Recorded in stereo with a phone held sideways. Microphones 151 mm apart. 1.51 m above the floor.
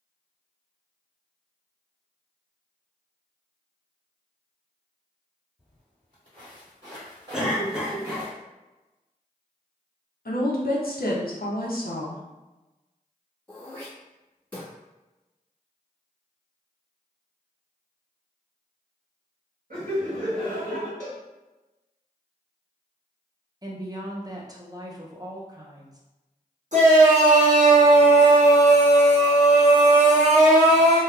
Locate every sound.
5.6 s footsteps: 35° right (ahead or behind), 1.9 m; by 8.3 s 20° right (ahead or behind), 1.7 m
7.3 s a cough: 5° right (ahead or behind), 0.8 m
10.2 s a woman speaking: 85° left, 0.6 m
13.5 s throat clearing: 10° left (ahead or behind), 1.1 m
19.7 s laughter: 75° right (ahead or behind), 1.0 m
21.0 s a cowbell: 50° right (ahead or behind), 1.7 m
23.6 s a woman speaking: 25° right (ahead or behind), 0.6 m
26.7 s a shout: 55° right (ahead or behind), 1.1 m